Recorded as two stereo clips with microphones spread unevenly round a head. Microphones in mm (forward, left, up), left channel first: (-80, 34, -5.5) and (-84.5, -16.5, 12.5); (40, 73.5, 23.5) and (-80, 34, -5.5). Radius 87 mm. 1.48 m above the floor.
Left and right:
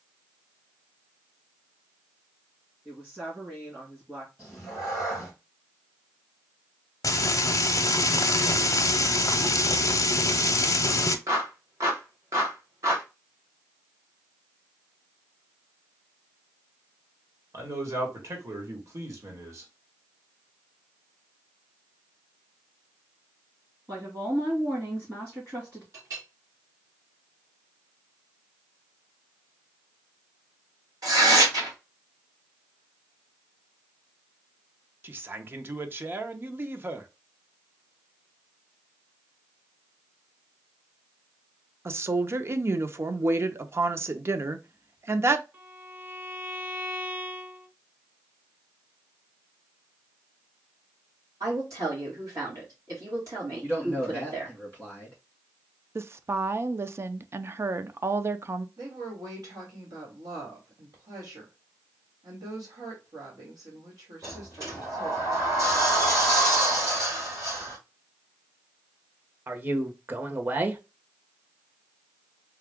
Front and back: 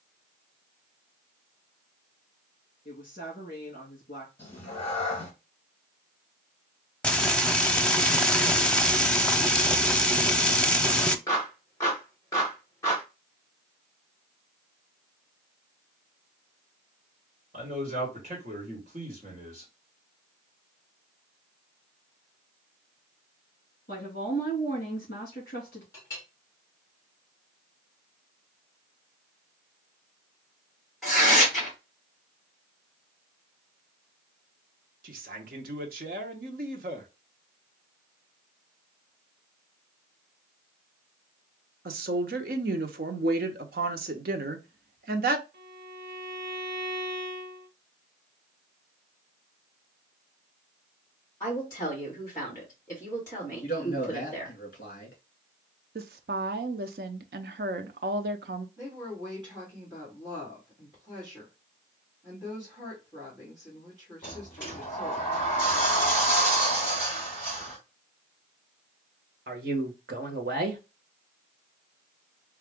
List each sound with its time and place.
2.9 s a woman speaking: 20° right, 2 m
4.4 s a cat meowing: 35° right, 1.8 m
7.0 s frying: 100° left, 0.6 m
11.3 s a clap: 55° right, 1.0 m
17.5 s a man speaking: 105° right, 1.4 m
23.9 s a woman speaking: 25° right, 2 m
25.9 s a clink: 55° right, 1.9 m
31.0 s tearing paper: 70° right, 1.7 m
35.0 s a man speaking: 125° right, 0.8 m
41.9 s a woman speaking: 130° right, 0.7 m
45.5 s a violin: 140° right, 1.5 m
51.4 s a woman speaking: 55° right, 1.9 m
53.6 s a man speaking: 20° right, 1.9 m
56.0 s a woman speaking: 130° right, 0.5 m
58.8 s a woman speaking: 75° right, 1.6 m
64.2 s a sliding door: 60° right, 3 m
69.5 s a man speaking: 140° right, 1.0 m